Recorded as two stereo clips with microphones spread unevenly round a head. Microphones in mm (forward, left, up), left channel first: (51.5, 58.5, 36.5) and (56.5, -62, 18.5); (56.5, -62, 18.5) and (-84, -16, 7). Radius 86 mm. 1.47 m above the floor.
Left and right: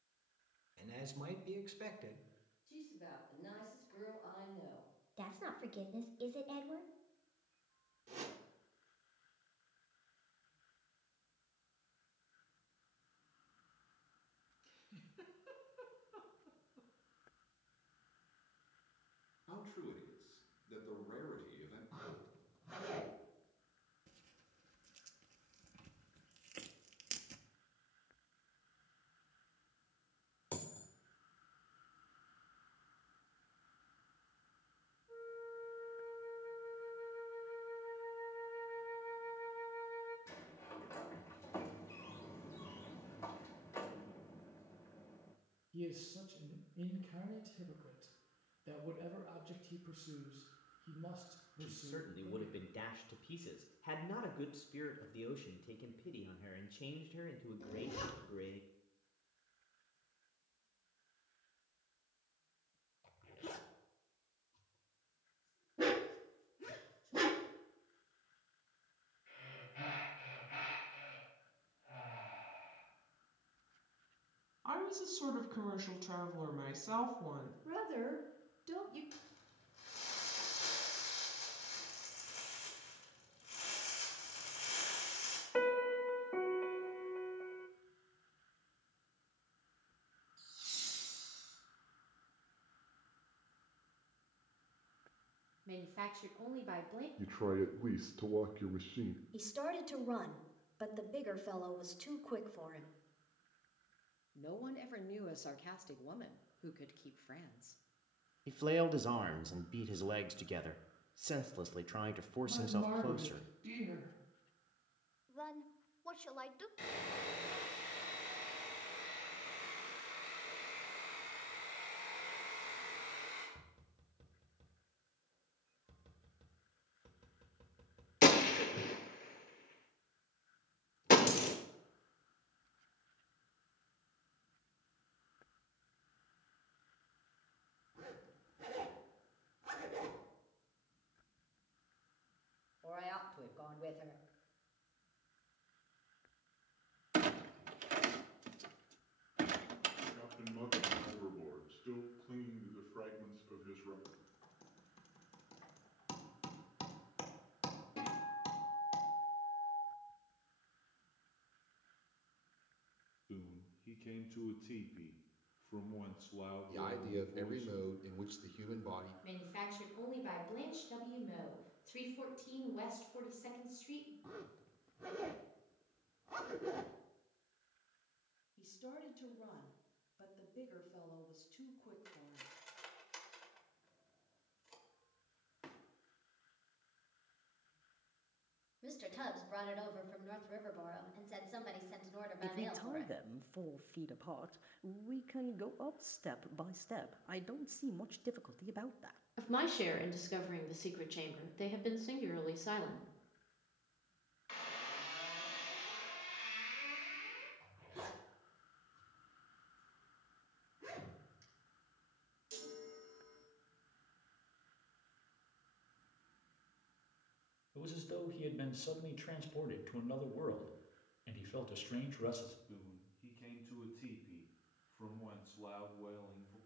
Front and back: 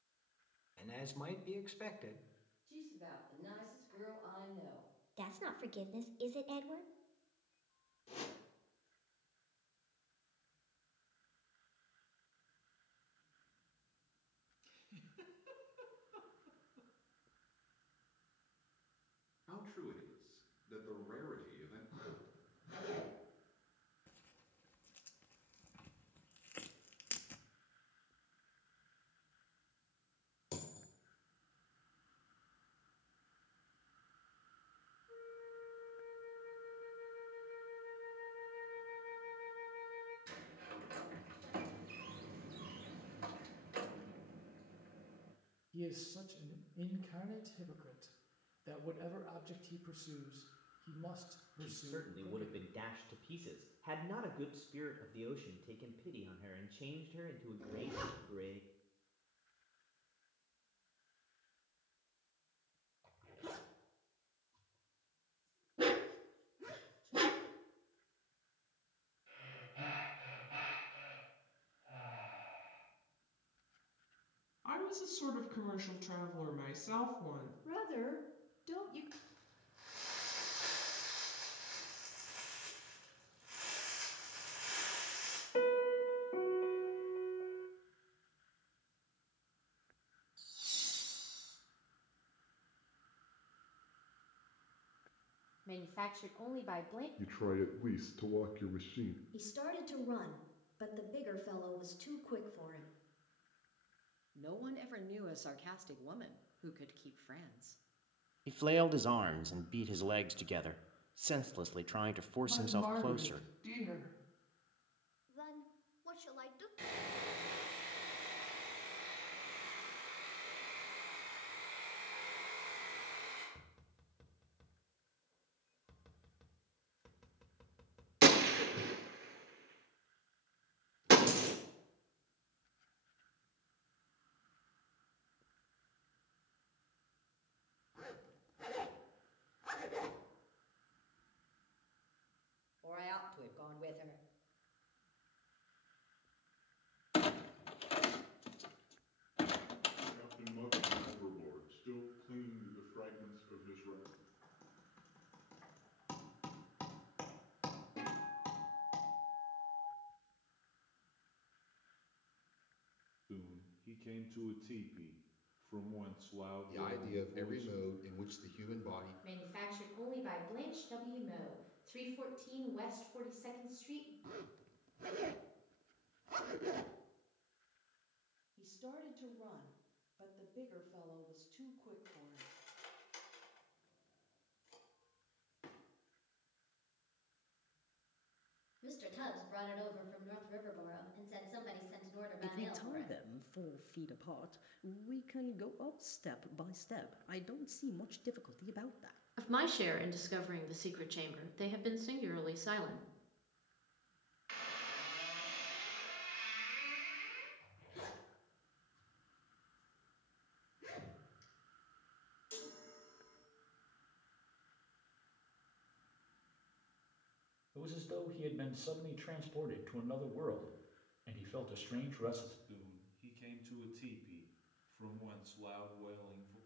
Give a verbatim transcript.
And as might be expected, That's not forgiveness, is it, Edward? He certainly would have been dashed to pieces had not a good spirit of the ocean taken pity on her and changed her into a great gray. I was a sort of commercial traveler myself once. You try at least to walk your machine. He started to run, but the bigger fellow was too quick for him. He flailed his arms and beat his legs together, senselessly trying to force My himself Margaret, closer. Dear. Then, what shall I do? Or I ought to have gone with her. Captain Muck and the Overlord, still clinging to the fragments of his wreck. Soon he came to a teepee, from whence loud the idea of every mode in which the human body manufactured only by Blanche W. Moe, three fourteen West forty-second Street. He started to run, but the bigger fellow was too quick for him. Mister Tubbs brought it over from North Riverboro and said somebody sent an order by If we mail for tie it. them four feet apart, we can go up step by step. I don't see much difficulty about that. Of my share in discovering the secret chamber, they have been singularly silent. It was as though he had been suddenly transported to another world, and he felt a strange restlessness. Soon he came to a teepee, from whence loud wailing vo-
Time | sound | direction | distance
0.8 | a man speaking | 95° right | 1.6 m
2.7 | a woman speaking | 105° left | 7.5 m
5.2 | a woman speaking | 150° right | 1.2 m
8.1 | a whoosh | 60° right | 1.5 m
14.6 | a giggle | 175° right | 2.5 m
19.5 | a man speaking | 65° left | 4.5 m
21.9 | a zipper | straight ahead | 7.5 m
24.1 | tearing paper | 85° right | 0.7 m
30.5 | a dropped coin | 20° left | 2.5 m
35.1 | a flute | 20° left | 5 m
40.3 | a sliding door | 155° left | 0.7 m
45.7 | a man speaking | 125° right | 3 m
51.6 | a man speaking | 100° left | 0.8 m
57.6 | a zipper | 80° left | 1.4 m
63.0 | a zipper | 90° left | 0.9 m
65.8 | a dog barking | 150° right | 1.1 m
69.3 | breathing | 100° left | 6 m
74.7 | a woman speaking | 35° right | 2 m
77.7 | a woman speaking | 60° right | 1.4 m
79.1 | crumpling | 80° left | 3 m
85.5 | a piano | 20° left | 0.9 m
90.4 | laughter | 140° right | 3 m
95.7 | a woman speaking | 90° right | 0.9 m
97.2 | a man speaking | 35° right | 0.8 m
99.3 | a woman speaking | 5° right | 1.9 m
104.3 | a woman speaking | 130° left | 0.7 m
108.5 | a man speaking | 145° right | 0.5 m
112.5 | a woman speaking | 100° right | 3 m
115.3 | a woman speaking | 10° left | 1.0 m
116.8 | sawing | 115° left | 5 m
123.5 | tapping | 100° right | 1.3 m
128.2 | a gunshot | 130° left | 0.8 m
131.3 | a dropped coin | 100° left | 3 m
137.9 | a zipper | 95° right | 1.3 m
142.8 | a woman speaking | 175° right | 1.7 m
147.1 | a clunk | 70° right | 0.6 m
150.2 | a man speaking | 5° right | 4.5 m
154.1 | typing on a keyboard | 60° left | 1.5 m
158.0 | a guitar | 50° left | 6.5 m
163.3 | a man speaking | 95° left | 0.9 m
166.7 | a man speaking | 40° right | 1.6 m
169.2 | a woman speaking | 75° left | 5.5 m
174.2 | a zipper | 165° right | 0.7 m
178.6 | a woman speaking | 100° left | 2.5 m
182.1 | cutlery clinking | 5° left | 2.5 m
188.8 | a woman speaking | 5° left | 6.5 m
192.4 | a man speaking | 10° right | 0.6 m
199.4 | a woman speaking | 140° left | 1.2 m
204.5 | a squeak | 150° left | 5 m
207.6 | a zipper | 20° right | 5.5 m
212.5 | a chime | 90° right | 1.2 m
217.8 | a man speaking | 85° left | 1.9 m
222.7 | a man speaking | 170° left | 2.5 m